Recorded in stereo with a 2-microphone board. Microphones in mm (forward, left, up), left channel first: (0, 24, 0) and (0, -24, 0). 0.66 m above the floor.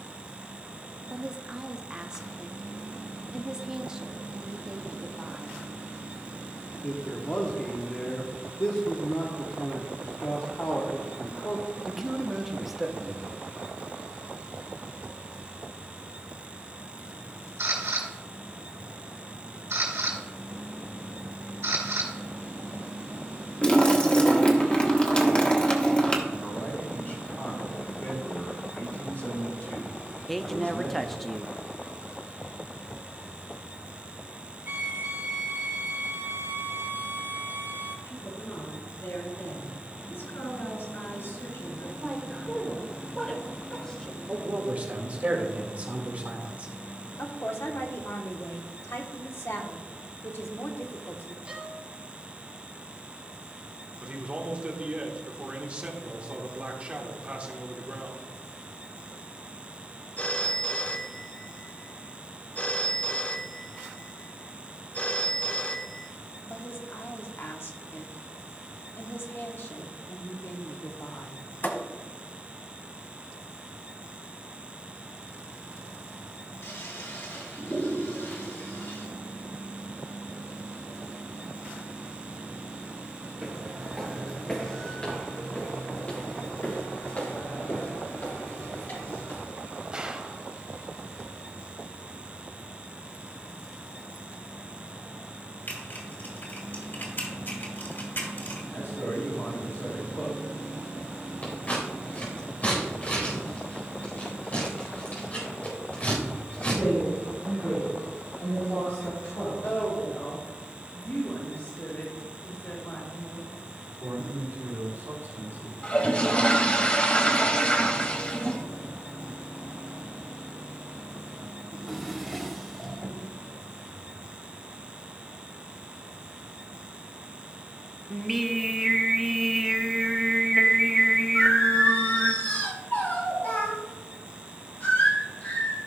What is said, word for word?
But his eyes asked him, and his hand shook, and he gave it goodbye. If there was game there, this was not the time to discuss how it was controlled. I cannot imagine my stepmother. Age never touched you. There and then, Miss Carlyle's eyes searching for quite cool. What a question. Old Wolverstone stared at him in somber silence. Of course, I ride the army way, tight in the saddle, which is more difficult to do. But he was almost at the edge before any sentinel saw the black shadow passing over the ground. His hand shook, and he gave me goodbye.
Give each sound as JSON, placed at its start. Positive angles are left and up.
{"t": 1.1, "sound": "a woman speaking", "side_deg": -15, "distance_m": 0.7}
{"t": 6.8, "sound": "a man speaking", "side_deg": 55, "distance_m": 1.0}
{"t": 11.8, "sound": "a man speaking", "side_deg": -5, "distance_m": 0.9}
{"t": 17.6, "sound": "a camera shutter", "side_deg": -85, "distance_m": 3.5}
{"t": 23.6, "sound": "a splash", "side_deg": 30, "distance_m": 1.3}
{"t": 26.3, "sound": "a man speaking", "side_deg": 40, "distance_m": 4.0}
{"t": 30.3, "sound": "a man speaking", "side_deg": 10, "distance_m": 0.5}
{"t": 34.6, "sound": "a violin", "side_deg": -85, "distance_m": 2.5}
{"t": 38.0, "sound": "a woman speaking", "side_deg": 65, "distance_m": 3.5}
{"t": 42.0, "sound": "a woman speaking", "side_deg": 15, "distance_m": 2.5}
{"t": 44.3, "sound": "a man speaking", "side_deg": -35, "distance_m": 2.0}
{"t": 47.2, "sound": "a woman speaking", "side_deg": 65, "distance_m": 1.3}
{"t": 51.5, "sound": "a violin", "side_deg": -30, "distance_m": 2.0}
{"t": 54.0, "sound": "a man speaking", "side_deg": -30, "distance_m": 1.5}
{"t": 60.2, "sound": "a phone ringing", "side_deg": 35, "distance_m": 0.7}
{"t": 66.5, "sound": "a woman speaking", "side_deg": 55, "distance_m": 1.2}
{"t": 71.6, "sound": "a thud", "side_deg": 45, "distance_m": 0.9}
{"t": 76.6, "sound": "a toilet flushing", "side_deg": 70, "distance_m": 3.0}
{"t": 83.4, "sound": "footsteps", "side_deg": -5, "distance_m": 3.0}
{"t": 89.9, "sound": "a gunshot", "side_deg": -25, "distance_m": 1.0}
{"t": 95.7, "sound": "typing on a keyboard", "side_deg": 55, "distance_m": 2.5}
{"t": 98.7, "sound": "a man speaking", "side_deg": 70, "distance_m": 2.5}
{"t": 101.4, "sound": "scissors", "side_deg": 35, "distance_m": 4.0}
{"t": 106.7, "sound": "a woman speaking", "side_deg": 70, "distance_m": 3.5}
{"t": 109.6, "sound": "a woman speaking", "side_deg": 75, "distance_m": 2.5}
{"t": 114.0, "sound": "a man speaking", "side_deg": -70, "distance_m": 3.5}
{"t": 115.8, "sound": "a toilet flushing", "side_deg": 30, "distance_m": 1.0}
{"t": 121.7, "sound": "a drawer", "side_deg": 0, "distance_m": 1.1}
{"t": 128.1, "sound": "singing", "side_deg": 0, "distance_m": 0.6}
{"t": 131.3, "sound": "singing", "side_deg": 50, "distance_m": 3.5}